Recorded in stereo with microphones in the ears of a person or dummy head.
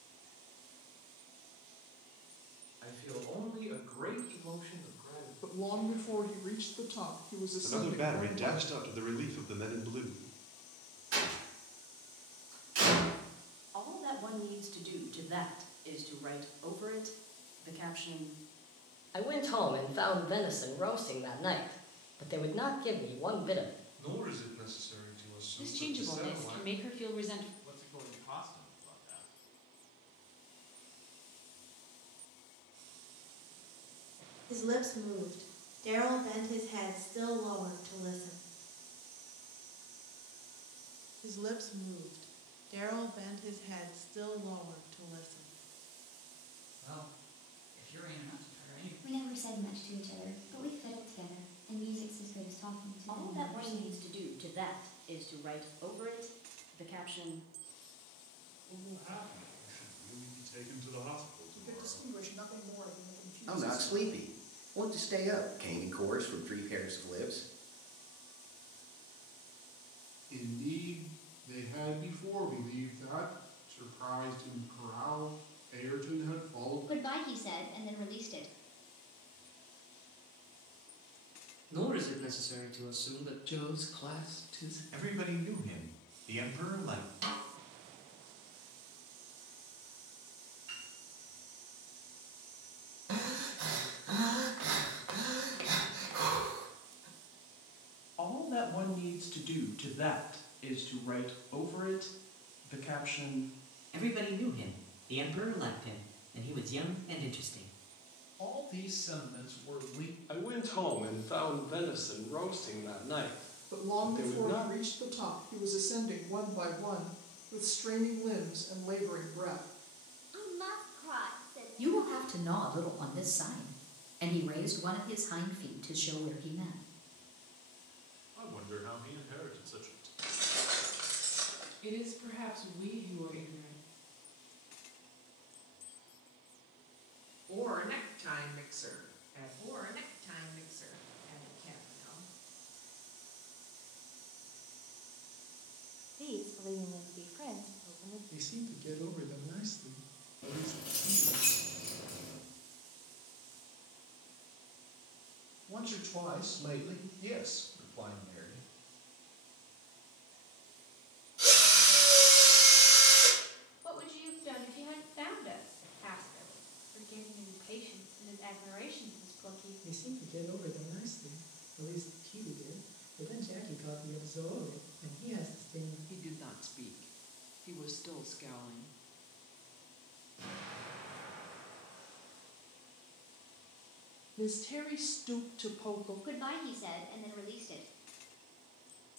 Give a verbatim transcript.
I feel only a great emotion of gratitude. But long before he reached the top, he was ascending. Another battery dashed out to the relief of the men in blue. All that one needs to do to that is to write over it the caption, I went home and found venison roasting that night, but they would not give me one bit of it. Nor is it necessary to assume this changeableness can make her feel resentful. What's it going to cost him about that? His lips moved. Daryl bent his head still lower to listen. His lips moved. Daryl bent his head still lower to listen. Well, if you're in enough to her anyway. We never said much to each other, but we fiddled together, and music's as good as talking to All that one needs to do to that is to write over it the caption, what will happen? I should really be taken to the hospital. You could distinguish nothing more than the confusion. I'm not sleepy. Want to stay up, came in chorus from three pairs of lips. Indeed, they had before believed that, surprised in the corral, Ayrton had followed. Goodbye, he said, and then released it. Nor is it necessary to assume that Joe's class is. Everybody knew him. The Emperor left. All that one needs to do to that is to write over it the caption, everybody knew him. The Emperor liked him, and he was young and interesting. All these sentiments were leaked. I went home and found venison roasting that night. But long but before not... he reached the top, he was ascending one by one, with straining limbs and laboring breath. I must cry, said You will have to gnaw a little on this side. And he raised one of his hind feet to show where he met. I wonder how he inherited such a... It is perhaps we who are ignorant. Or a necktie mixer. Or a necktie mixer. Added Captain. These, believing them to be friends, opened it. They seem to get over them nicely. At least once or twice lately, yes, replied Mary. What would you have done if you hadn't found us? Asked Billy, forgetting his impatience and his admiration for his plucky. They seem to get over them nicely. At least Peter did. But then Jackie caught the episode of it, and he has to stay. He did not speak. He was still scowling. Miss Terry stooped to poke him. Goodbye, he said, and then released it.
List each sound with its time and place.
2.8 s a man speaking: 70° right (ahead or behind), 1.4 m
5.4 s a woman speaking: 15° left (ahead or behind), 0.5 m
7.6 s a man speaking: 35° right (ahead or behind), 0.9 m
11.1 s a door slam: 70° right (ahead or behind), 2.0 m
13.7 s a woman speaking: 70° right (ahead or behind), 1.1 m
19.1 s a man speaking: 20° left (ahead or behind), 0.6 m
24.0 s a man speaking: 65° right (ahead or behind), 1.5 m
25.6 s a woman speaking: 5° left (ahead or behind), 0.8 m
27.6 s a man speaking: 60° left (ahead or behind), 1.1 m
34.5 s a woman speaking: 75° right (ahead or behind), 1.7 m
41.2 s a woman speaking: 65° right (ahead or behind), 0.7 m
46.8 s a man speaking: 55° right (ahead or behind), 1.4 m
49.0 s a woman speaking: 60° left (ahead or behind), 1.0 m
53.1 s a woman speaking: 30° right (ahead or behind), 0.6 m
58.7 s a man speaking: 65° right (ahead or behind), 1.5 m
61.5 s a woman speaking: 80° right, 1.3 m
63.5 s a man speaking: 55° right (ahead or behind), 0.9 m
70.3 s a man speaking: 85° right, 1.8 m
76.9 s a woman speaking: 25° left (ahead or behind), 0.7 m
81.7 s a man speaking: 85° right, 2.0 m
83.5 s a woman speaking: 30° left (ahead or behind), 0.5 m
84.9 s a man speaking: 70° right (ahead or behind), 1.3 m
87.2 s a snare drum: 65° right (ahead or behind), 1.5 m
90.7 s a piano: 55° right (ahead or behind), 1.6 m
93.1 s breathing: 70° right (ahead or behind), 0.7 m
98.2 s a woman speaking: 45° left (ahead or behind), 0.8 m
103.9 s a man speaking: 90° right, 2.0 m
108.4 s a man speaking: 60° left (ahead or behind), 1.1 m
110.3 s a man speaking: 20° left (ahead or behind), 0.9 m
113.7 s a woman speaking: 50° right (ahead or behind), 0.7 m
120.3 s a woman speaking: 40° right (ahead or behind), 0.8 m
121.8 s a woman speaking: 50° right (ahead or behind), 1.3 m
128.3 s a man speaking: 70° right (ahead or behind), 1.2 m
130.2 s keys jangling: 20° right (ahead or behind), 1.1 m
131.8 s a woman speaking: 65° right (ahead or behind), 2.5 m
137.5 s a woman speaking: 80° right, 2.5 m
139.6 s a woman speaking: 60° right (ahead or behind), 1.7 m
146.2 s a woman speaking: 10° right (ahead or behind), 0.6 m
148.3 s a man speaking: 50° right (ahead or behind), 0.8 m
150.4 s keys jangling: 25° left (ahead or behind), 0.7 m
155.7 s a man speaking: 30° right (ahead or behind), 0.9 m
161.4 s a drill: 25° right (ahead or behind), 1.3 m
163.8 s a woman speaking: 25° left (ahead or behind), 0.8 m
169.8 s a man speaking: 70° right (ahead or behind), 1.7 m
176.1 s a woman speaking: 5° left (ahead or behind), 0.7 m
180.4 s an explosion: 85° right, 2.5 m
184.4 s a woman speaking: 20° left (ahead or behind), 0.7 m
186.2 s a woman speaking: 20° left (ahead or behind), 0.5 m